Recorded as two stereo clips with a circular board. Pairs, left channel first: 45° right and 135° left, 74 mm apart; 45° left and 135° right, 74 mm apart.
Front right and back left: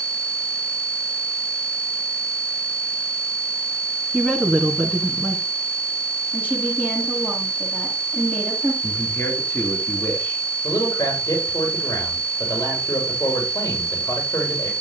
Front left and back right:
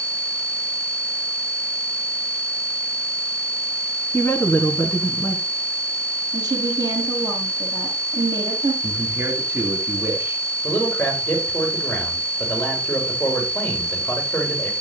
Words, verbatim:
He read a little but didn't like. And she began to long for that, and made up her. You compare the two if you wish. The little craft dipped toward the ground, but the lad threw up the forward planes and caught a current of air.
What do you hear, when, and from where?
4.1 s a woman speaking: 35° left, 1.1 m
6.3 s a woman speaking: 115° right, 6 m
8.8 s a man speaking: 85° right, 2.5 m
10.6 s a man speaking: 15° right, 4.5 m